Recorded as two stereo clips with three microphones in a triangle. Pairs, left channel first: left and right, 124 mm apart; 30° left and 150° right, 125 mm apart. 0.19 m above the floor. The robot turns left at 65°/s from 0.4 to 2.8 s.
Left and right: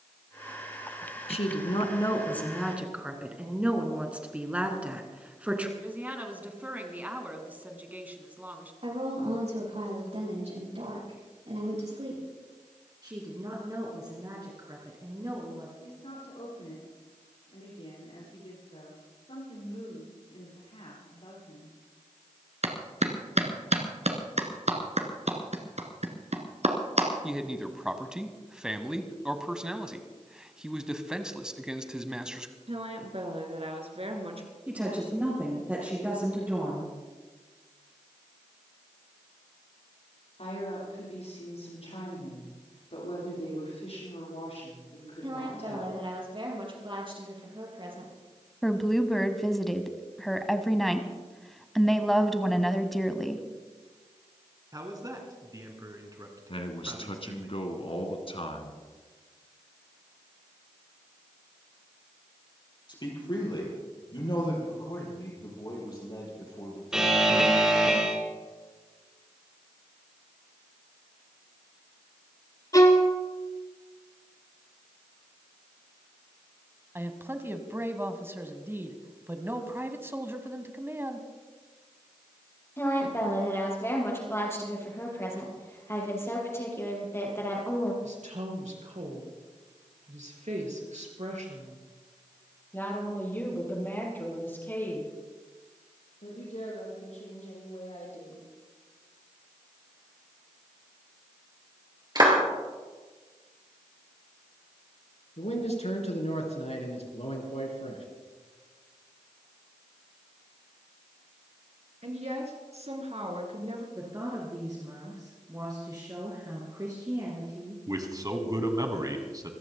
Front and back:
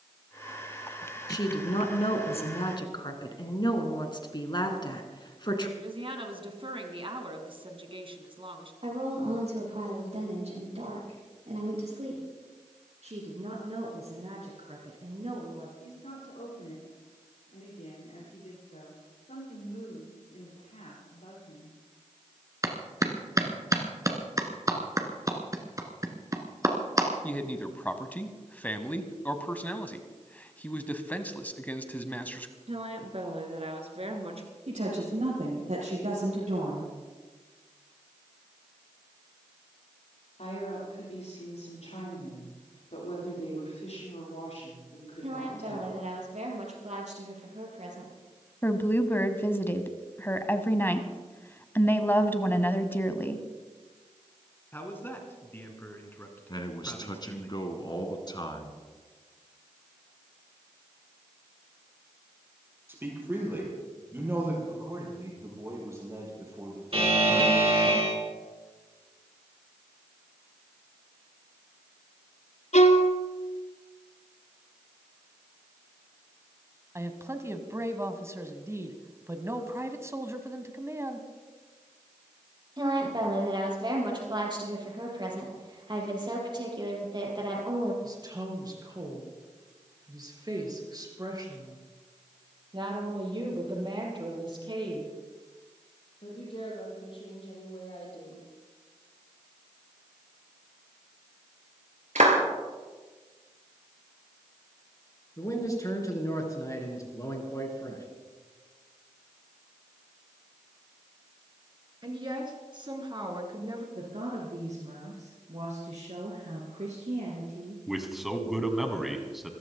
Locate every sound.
1.3 s a woman speaking: 85° left, 2 m; by 5.7 s 15° right, 2 m
5.8 s a woman speaking: 165° right, 2 m
8.8 s a woman speaking: 120° right, 8 m
13.0 s a woman speaking: 145° right, 2.5 m
15.8 s a woman speaking: 55° left, 9.5 m
22.6 s a clap: 90° right, 1.6 m
27.2 s a man speaking: 20° right, 1.1 m
32.7 s a woman speaking: 120° right, 2.5 m
34.7 s a woman speaking: 170° right, 5 m
40.4 s a woman speaking: 60° left, 8.5 m
45.2 s a woman speaking: 135° right, 5 m
48.6 s a woman speaking: straight ahead, 1.0 m
54.7 s a man speaking: 40° right, 2 m
56.5 s a man speaking: 75° left, 1.8 m
62.9 s a man speaking: 140° left, 5 m
64.7 s a man speaking: 145° left, 5.5 m
66.9 s a buzzer: 175° right, 3 m
72.7 s a violin: 30° left, 1.3 m
77.0 s a man speaking: 130° right, 1.2 m
82.8 s a woman speaking: 160° left, 5.5 m
88.0 s a woman speaking: 95° right, 4.5 m
92.7 s a woman speaking: 160° left, 5 m
96.2 s a woman speaking: 70° left, 7 m
102.2 s a clap: 145° right, 3.5 m
105.4 s a man speaking: 90° left, 3 m
112.0 s a woman speaking: 105° right, 3 m
114.0 s a woman speaking: 150° right, 3 m
117.9 s a man speaking: 65° right, 1.9 m